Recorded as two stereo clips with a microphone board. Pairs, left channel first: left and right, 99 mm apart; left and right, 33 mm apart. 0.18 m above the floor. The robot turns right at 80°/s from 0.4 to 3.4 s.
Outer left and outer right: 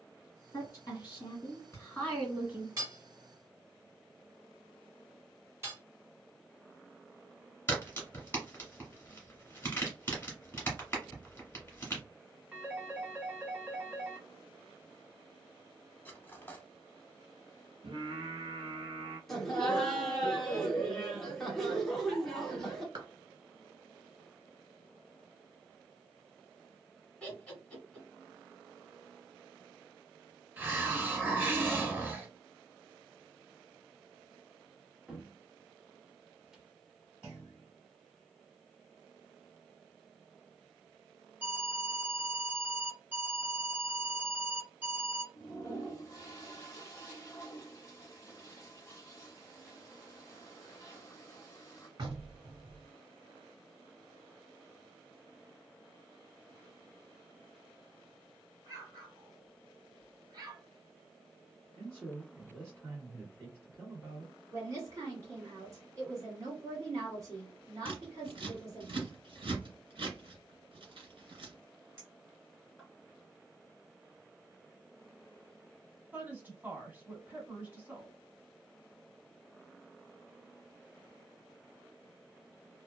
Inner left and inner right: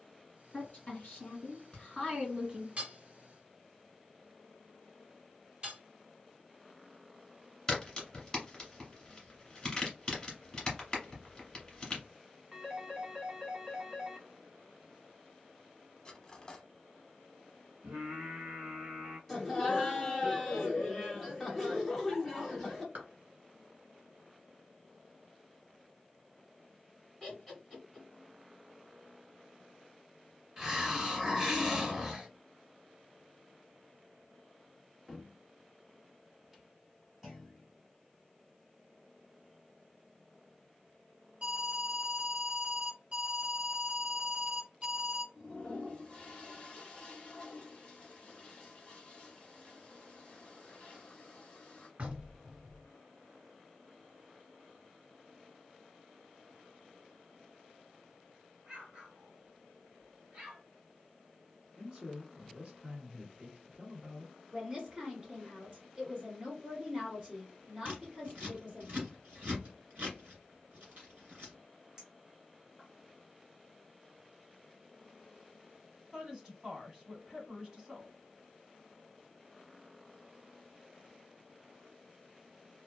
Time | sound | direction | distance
0.5 | a woman speaking | 45° left | 2 m
2.8 | hammering | 30° right (ahead or behind) | 1.3 m
7.7 | a crack | 20° left (ahead or behind) | 1.3 m
12.5 | a phone ringing | 10° right (ahead or behind) | 0.9 m
16.1 | cutlery clinking | 20° left (ahead or behind) | 0.6 m
17.8 | singing | 60° right (ahead or behind) | 1.0 m
19.3 | laughter | centre (ahead or behind) | 1.1 m
22.9 | a clap | 45° right (ahead or behind) | 1.9 m
27.2 | laughter | 5° left (ahead or behind) | 1.3 m
30.6 | a hiss | 20° right (ahead or behind) | 1.1 m
35.1 | a cupboard door | 5° right (ahead or behind) | 0.7 m
37.2 | a clunk | 10° right (ahead or behind) | 1.7 m
41.4 | an alarm | 25° right (ahead or behind) | 1.3 m
45.4 | a toilet flushing | 25° left (ahead or behind) | 1.0 m
52.0 | knocking | 45° right (ahead or behind) | 1.6 m
58.6 | an explosion | 40° right (ahead or behind) | 2.0 m
61.8 | a man speaking | 20° right (ahead or behind) | 1.6 m
64.5 | a woman speaking | 35° right (ahead or behind) | 1.8 m
67.8 | scissors | 55° right (ahead or behind) | 1.8 m
72.0 | a clink | 20° right (ahead or behind) | 1.6 m
76.1 | a woman speaking | 20° right (ahead or behind) | 1.0 m